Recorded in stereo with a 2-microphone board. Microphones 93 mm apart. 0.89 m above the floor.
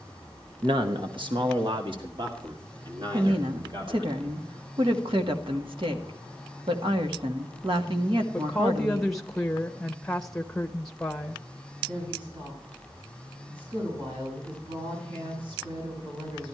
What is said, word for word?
None of the smaller lobbies could buck them, and neither Helena, could the government. tittering, would have cleared up the mistake, but Irishman, laughing yet but more called heartily, the others clear and passed their curtains by. Then he stopped and stood a while with his broad hands spread over the letters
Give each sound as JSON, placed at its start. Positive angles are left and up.
{"t": 0.6, "sound": "a man speaking", "side_deg": -55, "distance_m": 1.0}
{"t": 3.1, "sound": "a woman speaking", "side_deg": -60, "distance_m": 1.6}
{"t": 8.3, "sound": "a woman speaking", "side_deg": 5, "distance_m": 1.0}
{"t": 11.9, "sound": "a woman speaking", "side_deg": -65, "distance_m": 5.5}